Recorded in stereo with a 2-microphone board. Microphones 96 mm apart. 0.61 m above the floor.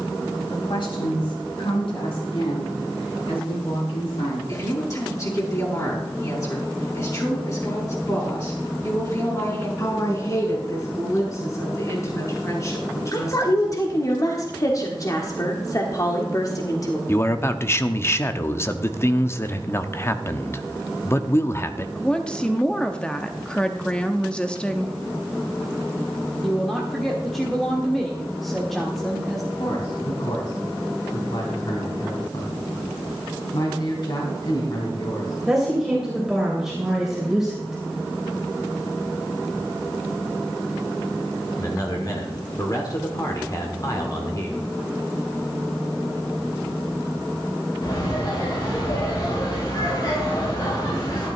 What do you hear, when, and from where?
0.5 s a woman speaking: 60° left (ahead or behind), 4.5 m; by 4.4 s 85° left, 9.5 m
4.5 s a woman speaking: 40° left (ahead or behind), 5 m
9.8 s a woman speaking: 35° left (ahead or behind), 6 m
13.1 s a woman speaking: 40° left (ahead or behind), 1.7 m
17.1 s a man speaking: 25° left (ahead or behind), 0.7 m
21.9 s a woman speaking: 10° left (ahead or behind), 0.9 m
26.4 s a woman speaking: 5° left (ahead or behind), 1.4 m
29.6 s a man speaking: 55° left (ahead or behind), 4.5 m
35.5 s a woman speaking: 5° right (ahead or behind), 3 m
41.6 s a man speaking: 40° left (ahead or behind), 1.8 m
47.8 s laughter: 50° left (ahead or behind), 4.5 m